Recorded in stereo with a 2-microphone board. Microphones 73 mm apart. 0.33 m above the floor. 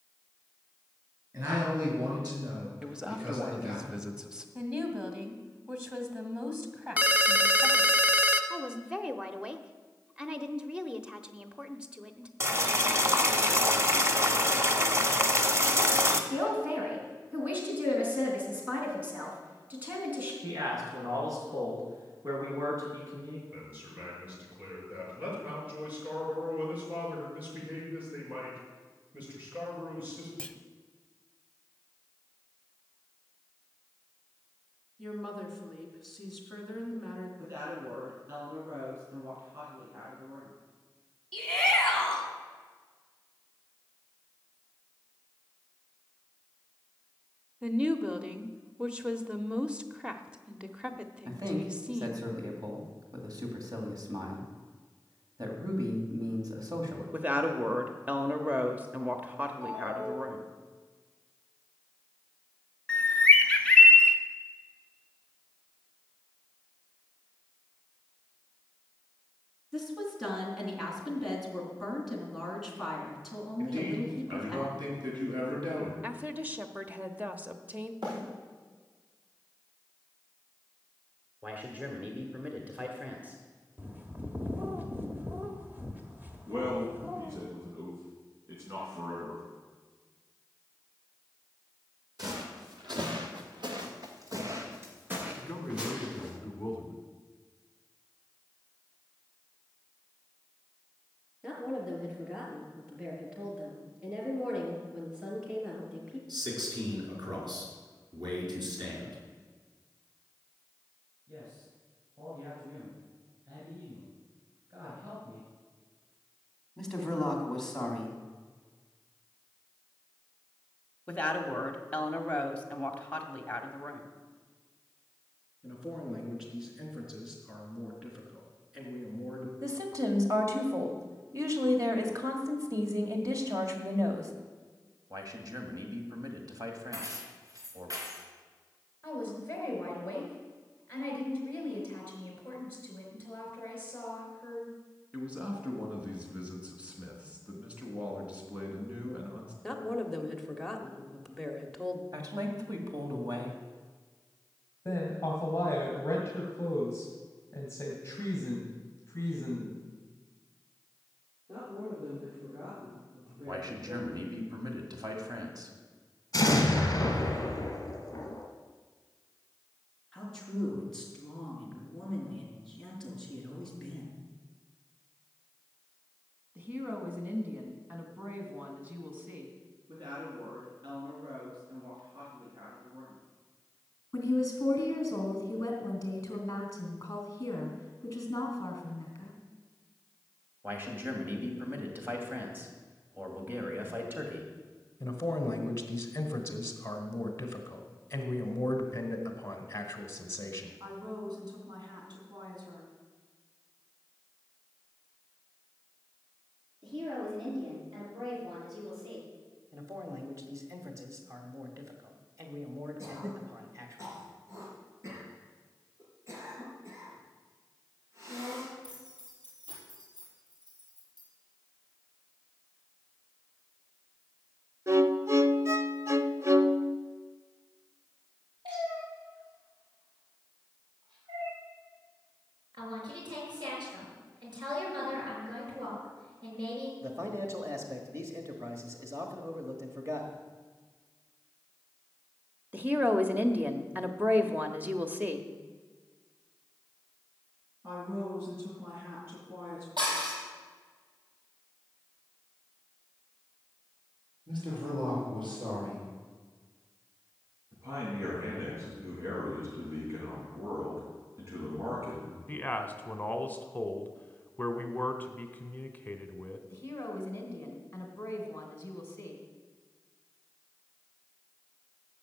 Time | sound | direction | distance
1.3 | a man speaking | 45° right (ahead or behind) | 6 m
2.8 | a man speaking | 10° right (ahead or behind) | 1.4 m
4.5 | a woman speaking | 25° right (ahead or behind) | 1.7 m
7.0 | a ringtone | 25° right (ahead or behind) | 0.9 m
8.5 | a woman speaking | 15° right (ahead or behind) | 0.8 m
12.4 | boiling | 40° right (ahead or behind) | 1.1 m
16.3 | a man speaking | 25° right (ahead or behind) | 4 m
20.4 | a man speaking | 50° right (ahead or behind) | 4.5 m
23.5 | a man speaking | 25° right (ahead or behind) | 5.5 m
30.4 | a clunk | 10° left (ahead or behind) | 0.9 m
35.0 | a woman speaking | centre (ahead or behind) | 3 m
37.4 | a woman speaking | 45° right (ahead or behind) | 7.5 m
41.3 | a shout | 10° left (ahead or behind) | 3 m
47.6 | a woman speaking | 15° right (ahead or behind) | 0.9 m
51.2 | a man speaking | 60° right (ahead or behind) | 2.5 m
57.1 | a woman speaking | 25° right (ahead or behind) | 0.9 m
59.6 | a ringtone | 60° right (ahead or behind) | 6.5 m
62.9 | a bird | 15° left (ahead or behind) | 1.0 m
69.7 | a woman speaking | 5° right (ahead or behind) | 3 m
73.6 | a man speaking | 75° right (ahead or behind) | 5 m
76.0 | a woman speaking | 20° right (ahead or behind) | 0.9 m
78.0 | a bird | 80° right | 6.5 m
81.4 | a man speaking | 20° right (ahead or behind) | 1.6 m
83.8 | a bird | 25° right (ahead or behind) | 1.3 m
86.5 | a man speaking | 35° right (ahead or behind) | 3.5 m
92.2 | footsteps | 55° right (ahead or behind) | 3.5 m
95.4 | a man speaking | 20° left (ahead or behind) | 2.5 m
101.4 | a woman speaking | 15° right (ahead or behind) | 5 m
106.3 | a man speaking | 70° right (ahead or behind) | 5 m
111.3 | a man speaking | 50° right (ahead or behind) | 5.5 m
116.8 | a man speaking | 5° left (ahead or behind) | 3 m
121.1 | a woman speaking | 20° left (ahead or behind) | 1.6 m
125.6 | a man speaking | 10° right (ahead or behind) | 4 m
129.6 | a woman speaking | 50° right (ahead or behind) | 1.9 m
135.1 | a man speaking | 55° right (ahead or behind) | 1.9 m
136.9 | keys jangling | 50° right (ahead or behind) | 3 m
139.0 | a woman speaking | 25° left (ahead or behind) | 4.5 m
145.1 | a man speaking | 20° right (ahead or behind) | 3 m
149.6 | a woman speaking | 5° left (ahead or behind) | 1.5 m
152.1 | a woman speaking | 55° right (ahead or behind) | 2 m
154.8 | a woman speaking | 35° left (ahead or behind) | 2.5 m
161.5 | a woman speaking | 70° right (ahead or behind) | 7 m
163.5 | a man speaking | 60° right (ahead or behind) | 1.9 m
166.3 | an explosion | 50° left (ahead or behind) | 2 m
170.1 | a man speaking | 5° left (ahead or behind) | 4.5 m
176.6 | a woman speaking | 25° right (ahead or behind) | 2.5 m
179.9 | a woman speaking | 75° right (ahead or behind) | 3.5 m
184.1 | a woman speaking | 40° left (ahead or behind) | 3.5 m
190.6 | a man speaking | 25° right (ahead or behind) | 2.5 m
195.0 | a man speaking | 35° left (ahead or behind) | 2.0 m
200.8 | a woman speaking | 65° right (ahead or behind) | 4 m
206.8 | a woman speaking | 75° right (ahead or behind) | 6.5 m
209.7 | a man speaking | 45° right (ahead or behind) | 2 m
213.0 | throat clearing | 40° right (ahead or behind) | 4.5 m
218.8 | keys jangling | 85° right | 6.5 m
224.9 | a violin | 40° right (ahead or behind) | 0.5 m
228.7 | a cat meowing | 85° right | 6.5 m
232.7 | a woman speaking | 75° right (ahead or behind) | 6.5 m
237.0 | a man speaking | 40° right (ahead or behind) | 1.3 m
242.7 | a woman speaking | 25° right (ahead or behind) | 1.0 m
247.8 | a woman speaking | 30° right (ahead or behind) | 4 m
250.0 | dishes clattering | 85° right | 7.5 m
254.5 | a man speaking | 80° right | 6.5 m
257.7 | a man speaking | 35° right (ahead or behind) | 4 m
262.5 | a man speaking | 20° left (ahead or behind) | 1.1 m
266.7 | a woman speaking | 30° left (ahead or behind) | 2.5 m